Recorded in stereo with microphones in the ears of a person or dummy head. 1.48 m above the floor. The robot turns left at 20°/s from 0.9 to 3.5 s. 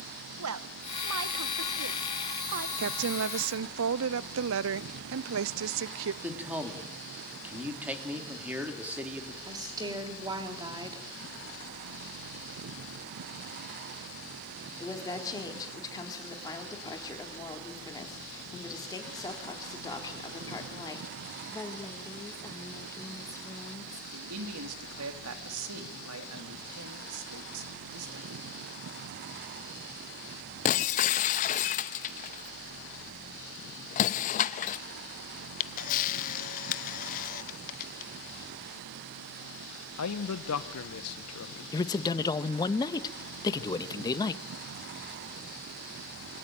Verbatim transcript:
Well, my comfort is... I... Captain Levison folded up the letter and placed it secure... Then tell me, can you take me from here to the city of the... I stared wild-eyed. It was that change which comes from the final departure of moral youthfulness, from the distinct self-conscious adoption of a part in life. The ladies of Milton's rooms. The Indians declared that the sea lay under ten states of this land. I am the doctor, Miss Interrupted. Spirits have done it all in one night. They can do anything they like.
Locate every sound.
0.4 s a woman speaking: 85° right, 1.2 m; by 2.7 s 50° right (ahead or behind), 1.2 m
2.8 s a woman speaking: 60° right (ahead or behind), 0.7 m; by 6.1 s 70° right (ahead or behind), 0.7 m
6.2 s a man speaking: 10° right (ahead or behind), 3.5 m
9.5 s a woman speaking: 20° right (ahead or behind), 4 m
14.8 s a woman speaking: 15° left (ahead or behind), 4 m
21.5 s a woman speaking: 20° left (ahead or behind), 1.4 m
24.1 s a man speaking: 75° right (ahead or behind), 2.5 m
30.6 s breaking glass: 35° left (ahead or behind), 1.0 m
35.6 s a camera shutter: 40° left (ahead or behind), 1.0 m
40.0 s a man speaking: 75° left (ahead or behind), 1.6 m
41.7 s a man speaking: 20° left (ahead or behind), 1.2 m